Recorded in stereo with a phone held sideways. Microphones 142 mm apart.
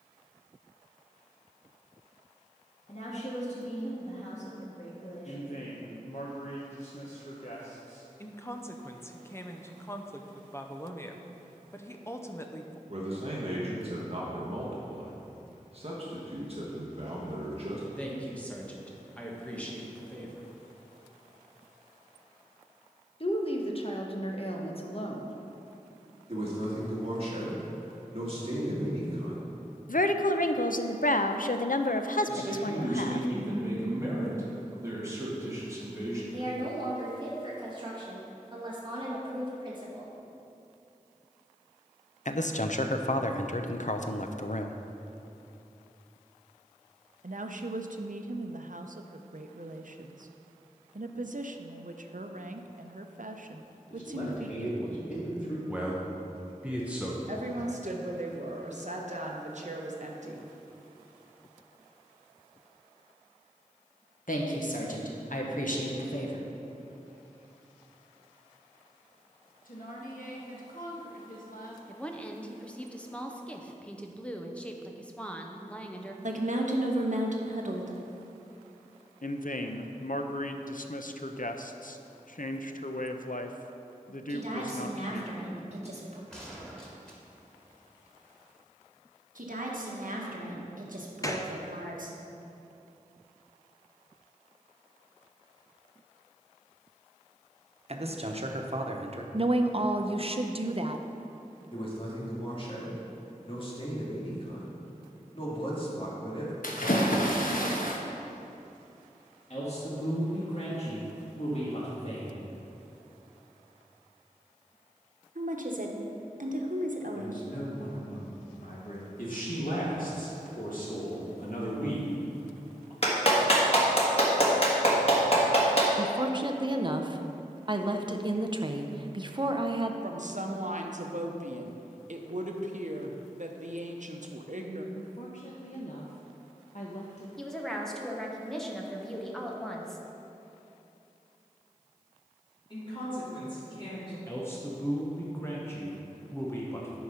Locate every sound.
2.9 s a woman speaking: 50° left (ahead or behind), 2.5 m
5.2 s a man speaking: 60° left (ahead or behind), 1.0 m
8.2 s a woman speaking: 20° left (ahead or behind), 0.6 m
12.9 s a man speaking: 45° right (ahead or behind), 1.2 m
18.0 s a woman speaking: 10° left (ahead or behind), 1.3 m
23.2 s a woman speaking: 40° left (ahead or behind), 1.0 m
26.3 s a man speaking: 45° right (ahead or behind), 2 m
29.9 s a woman speaking: 70° left (ahead or behind), 0.5 m
32.3 s a man speaking: 20° right (ahead or behind), 2 m
36.3 s a woman speaking: 35° right (ahead or behind), 2.0 m
42.2 s a man speaking: 60° left (ahead or behind), 0.6 m
47.2 s a woman speaking: 65° right (ahead or behind), 0.5 m
53.9 s a man speaking: 60° left (ahead or behind), 2.5 m
55.7 s a man speaking: 10° right (ahead or behind), 0.8 m
57.3 s a woman speaking: 55° right (ahead or behind), 1.1 m
64.3 s a woman speaking: 65° left (ahead or behind), 1.3 m
69.7 s a woman speaking: 75° left (ahead or behind), 1.4 m
71.9 s a woman speaking: 10° left (ahead or behind), 0.8 m
76.2 s a woman speaking: 60° right (ahead or behind), 1.0 m
79.2 s a man speaking: 70° left (ahead or behind), 0.6 m
84.3 s a woman speaking: 50° right (ahead or behind), 1.8 m
86.3 s a gunshot: 5° left (ahead or behind), 1.4 m
89.3 s a woman speaking: 70° right (ahead or behind), 1.3 m
91.2 s a gunshot: 25° left (ahead or behind), 0.5 m
97.9 s a man speaking: 45° right (ahead or behind), 0.8 m
99.3 s a woman speaking: 40° right (ahead or behind), 0.6 m
101.7 s a man speaking: 35° left (ahead or behind), 1.9 m
106.6 s a splash: 75° left (ahead or behind), 1.0 m
109.5 s a man speaking: 50° left (ahead or behind), 1.5 m
115.3 s a woman speaking: 65° right (ahead or behind), 0.9 m
117.1 s a man speaking: 70° left (ahead or behind), 1.7 m
119.2 s a man speaking: 70° left (ahead or behind), 2.5 m
123.0 s a clap: 45° left (ahead or behind), 1.5 m
126.0 s a woman speaking: 35° right (ahead or behind), 0.6 m
130.0 s a woman speaking: 60° right (ahead or behind), 0.8 m
134.9 s a woman speaking: 55° left (ahead or behind), 0.7 m
137.4 s a woman speaking: 5° left (ahead or behind), 1.1 m
142.7 s a woman speaking: 35° left (ahead or behind), 3 m
144.3 s a man speaking: 15° left (ahead or behind), 1.0 m